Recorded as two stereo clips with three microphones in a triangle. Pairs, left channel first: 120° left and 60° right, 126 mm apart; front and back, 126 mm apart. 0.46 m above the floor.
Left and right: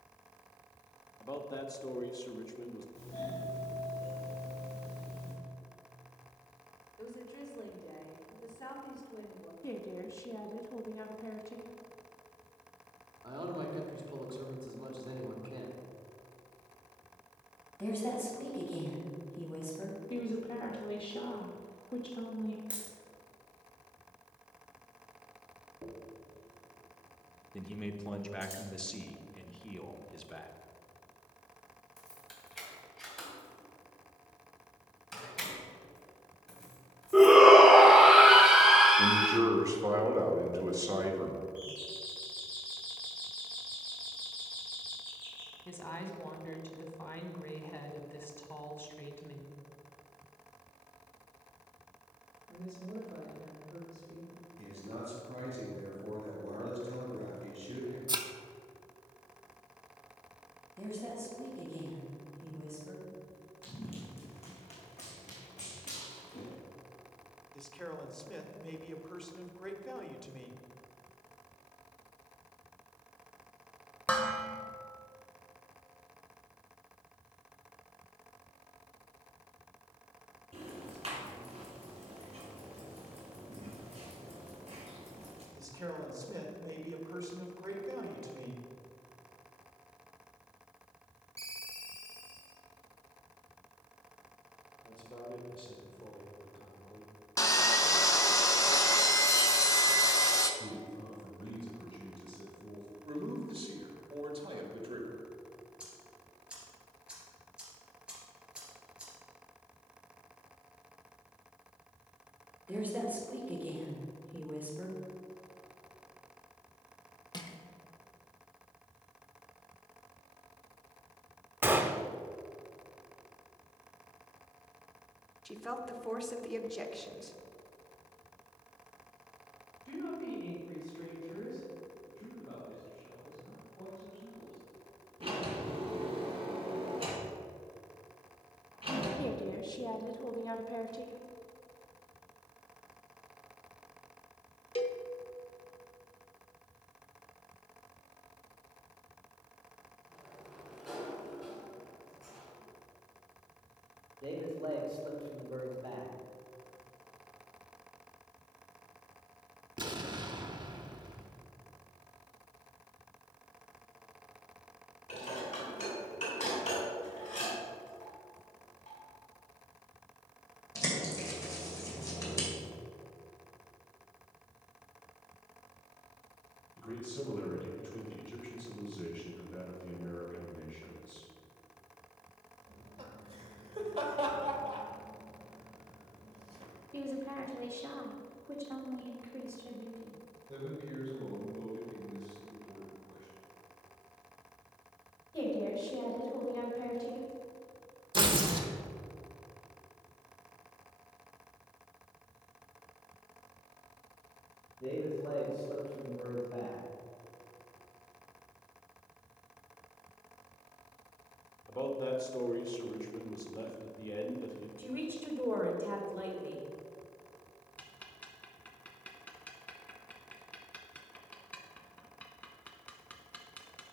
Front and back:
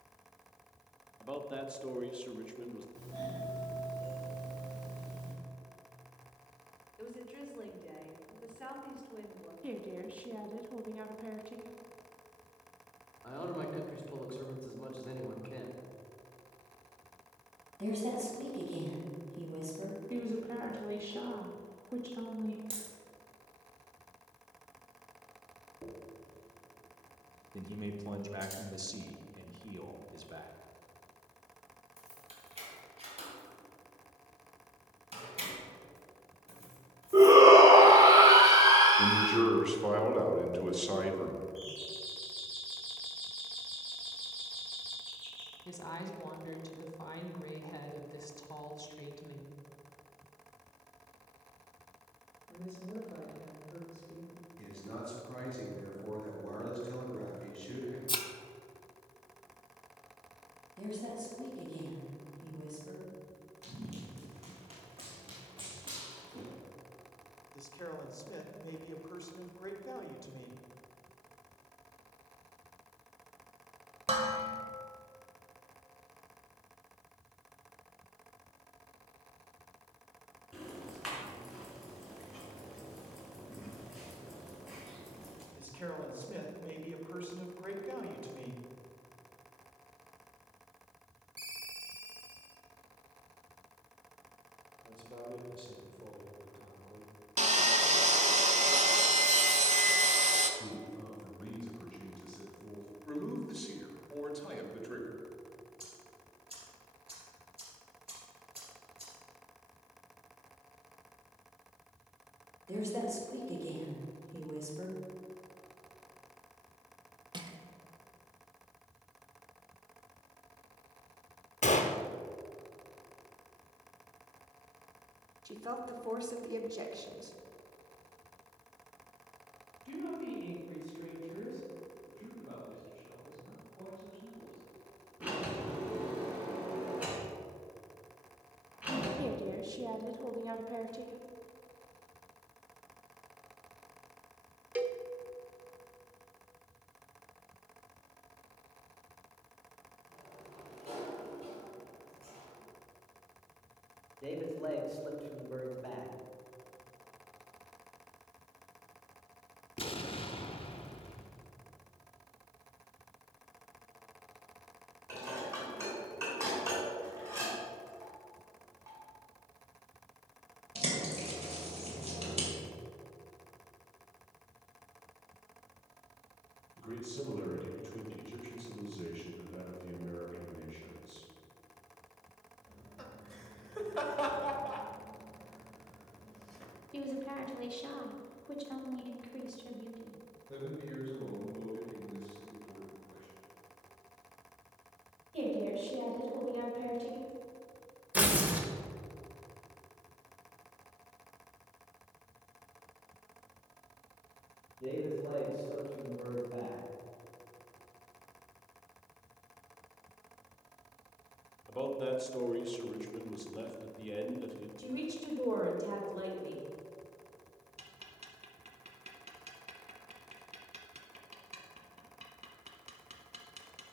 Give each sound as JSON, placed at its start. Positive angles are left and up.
{"t": 1.2, "sound": "a man speaking", "azimuth_deg": 105, "distance_m": 0.7}
{"t": 3.0, "sound": "a doorbell", "azimuth_deg": 130, "distance_m": 3.0}
{"t": 7.0, "sound": "a woman speaking", "azimuth_deg": 110, "distance_m": 1.4}
{"t": 9.6, "sound": "a woman speaking", "azimuth_deg": 120, "distance_m": 0.7}
{"t": 13.2, "sound": "a man speaking", "azimuth_deg": -75, "distance_m": 1.5}
{"t": 17.8, "sound": "a woman speaking", "azimuth_deg": -170, "distance_m": 3.0}
{"t": 20.1, "sound": "a woman speaking", "azimuth_deg": 120, "distance_m": 0.9}
{"t": 22.7, "sound": "a dropped coin", "azimuth_deg": -140, "distance_m": 1.6}
{"t": 25.8, "sound": "a dropped coin", "azimuth_deg": -90, "distance_m": 3.5}
{"t": 27.5, "sound": "a man speaking", "azimuth_deg": -165, "distance_m": 0.8}
{"t": 32.0, "sound": "keys jangling", "azimuth_deg": -155, "distance_m": 2.0}
{"t": 37.1, "sound": "a shout", "azimuth_deg": -145, "distance_m": 1.4}
{"t": 39.0, "sound": "a man speaking", "azimuth_deg": -95, "distance_m": 1.1}
{"t": 41.5, "sound": "a doorbell", "azimuth_deg": 165, "distance_m": 3.5}
{"t": 45.6, "sound": "a woman speaking", "azimuth_deg": 55, "distance_m": 1.0}
{"t": 52.5, "sound": "a woman speaking", "azimuth_deg": -65, "distance_m": 1.3}
{"t": 54.6, "sound": "a man speaking", "azimuth_deg": -85, "distance_m": 3.0}
{"t": 58.1, "sound": "a thud", "azimuth_deg": -25, "distance_m": 0.6}
{"t": 60.8, "sound": "a woman speaking", "azimuth_deg": -130, "distance_m": 3.0}
{"t": 63.6, "sound": "running footsteps", "azimuth_deg": 165, "distance_m": 2.0}
{"t": 67.5, "sound": "a man speaking", "azimuth_deg": 35, "distance_m": 0.9}
{"t": 74.1, "sound": "dishes clattering", "azimuth_deg": -165, "distance_m": 1.3}
{"t": 80.5, "sound": "ticking", "azimuth_deg": -90, "distance_m": 2.5}
{"t": 85.5, "sound": "a man speaking", "azimuth_deg": -110, "distance_m": 1.6}
{"t": 91.4, "sound": "a ringtone", "azimuth_deg": -40, "distance_m": 1.3}
{"t": 94.8, "sound": "a man speaking", "azimuth_deg": 150, "distance_m": 1.2}
{"t": 97.4, "sound": "sawing", "azimuth_deg": -175, "distance_m": 0.8}
{"t": 100.6, "sound": "a man speaking", "azimuth_deg": 95, "distance_m": 2.5}
{"t": 103.0, "sound": "a man speaking", "azimuth_deg": -90, "distance_m": 1.5}
{"t": 105.8, "sound": "ticking", "azimuth_deg": -145, "distance_m": 3.0}
{"t": 112.7, "sound": "a woman speaking", "azimuth_deg": -130, "distance_m": 1.6}
{"t": 117.3, "sound": "crushing", "azimuth_deg": 155, "distance_m": 0.8}
{"t": 121.6, "sound": "a gunshot", "azimuth_deg": 10, "distance_m": 0.6}
{"t": 125.5, "sound": "a woman speaking", "azimuth_deg": -155, "distance_m": 0.9}
{"t": 129.8, "sound": "a woman speaking", "azimuth_deg": 175, "distance_m": 3.0}
{"t": 132.1, "sound": "a man speaking", "azimuth_deg": 155, "distance_m": 3.5}
{"t": 135.2, "sound": "a sliding door", "azimuth_deg": -100, "distance_m": 2.5}
{"t": 139.2, "sound": "a woman speaking", "azimuth_deg": 145, "distance_m": 0.9}
{"t": 144.8, "sound": "a cowbell", "azimuth_deg": 105, "distance_m": 0.7}
{"t": 150.1, "sound": "a sliding door", "azimuth_deg": -150, "distance_m": 3.0}
{"t": 154.2, "sound": "a man speaking", "azimuth_deg": -90, "distance_m": 1.8}
{"t": 159.8, "sound": "an explosion", "azimuth_deg": -20, "distance_m": 0.6}
{"t": 165.1, "sound": "dishes clattering", "azimuth_deg": 115, "distance_m": 3.0}
{"t": 170.8, "sound": "a bird", "azimuth_deg": 180, "distance_m": 2.0}
{"t": 176.8, "sound": "a man speaking", "azimuth_deg": -165, "distance_m": 3.5}
{"t": 182.7, "sound": "laughter", "azimuth_deg": -85, "distance_m": 1.7}
{"t": 186.9, "sound": "a woman speaking", "azimuth_deg": -105, "distance_m": 1.5}
{"t": 190.5, "sound": "a man speaking", "azimuth_deg": -110, "distance_m": 2.5}
{"t": 195.3, "sound": "a woman speaking", "azimuth_deg": 175, "distance_m": 2.5}
{"t": 198.1, "sound": "tearing paper", "azimuth_deg": -105, "distance_m": 1.0}
{"t": 204.8, "sound": "a man speaking", "azimuth_deg": 170, "distance_m": 3.0}
{"t": 211.7, "sound": "a man speaking", "azimuth_deg": 90, "distance_m": 1.2}
{"t": 214.8, "sound": "a woman speaking", "azimuth_deg": -130, "distance_m": 1.7}
{"t": 217.8, "sound": "ticking", "azimuth_deg": -160, "distance_m": 0.9}